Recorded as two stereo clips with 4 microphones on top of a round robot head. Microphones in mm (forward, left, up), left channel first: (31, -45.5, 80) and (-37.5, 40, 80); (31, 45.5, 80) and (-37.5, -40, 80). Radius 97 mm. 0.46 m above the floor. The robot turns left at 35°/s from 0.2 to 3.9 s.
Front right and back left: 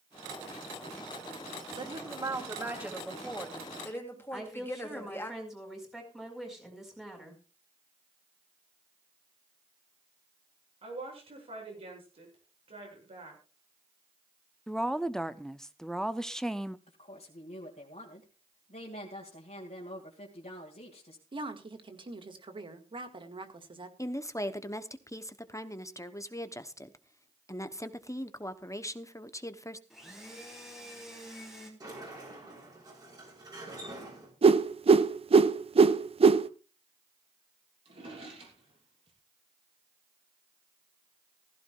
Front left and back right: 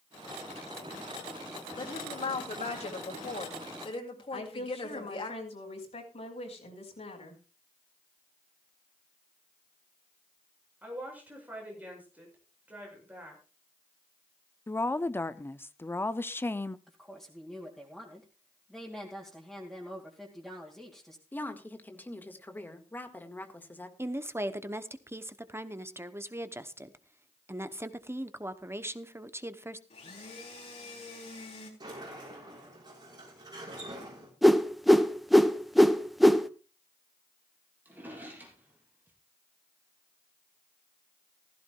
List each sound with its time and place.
1.8 s a woman speaking: 90° left, 3.5 m; by 5.3 s 15° left, 3.5 m
4.3 s a woman speaking: 40° left, 5 m
10.8 s a woman speaking: 155° left, 8 m
14.7 s a woman speaking: 25° left, 0.7 m
16.9 s a woman speaking: 40° right, 2.5 m
21.3 s a woman speaking: 120° left, 1.9 m
24.0 s a woman speaking: 80° right, 1.1 m
29.9 s a blender: 40° left, 4 m
31.8 s a sliding door: straight behind, 6 m
34.4 s a whoosh: 145° left, 0.8 m
37.9 s a drawer: 160° left, 5 m